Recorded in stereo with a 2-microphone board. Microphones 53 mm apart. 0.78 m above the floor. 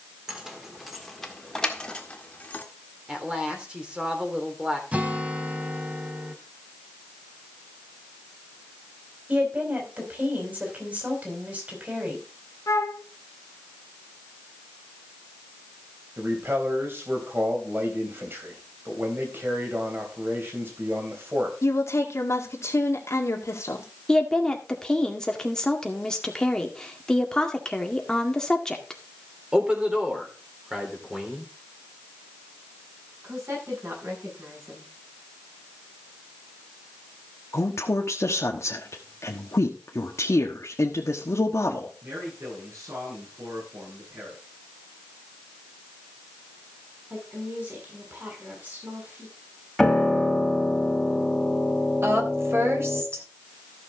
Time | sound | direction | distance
0.3 | keys jangling | 10° right (ahead or behind) | 1.8 m
3.1 | a woman speaking | 15° right (ahead or behind) | 2.5 m
4.9 | a guitar | 30° right (ahead or behind) | 1.2 m
9.3 | a woman speaking | 35° right (ahead or behind) | 4.5 m
12.7 | a flute | 70° left (ahead or behind) | 1.1 m
16.2 | a man speaking | 45° right (ahead or behind) | 3.5 m
21.6 | a woman speaking | 60° left (ahead or behind) | 1.9 m
24.1 | a woman speaking | 15° left (ahead or behind) | 1.8 m
29.5 | a man speaking | 15° right (ahead or behind) | 3 m
33.2 | a woman speaking | 60° right (ahead or behind) | 6.5 m
37.5 | a woman speaking | 60° left (ahead or behind) | 1.2 m
42.0 | a man speaking | 65° right (ahead or behind) | 8 m
47.1 | a woman speaking | 45° right (ahead or behind) | 7 m
49.8 | a piano | 10° left (ahead or behind) | 2.5 m
52.0 | a woman speaking | 50° right (ahead or behind) | 3.5 m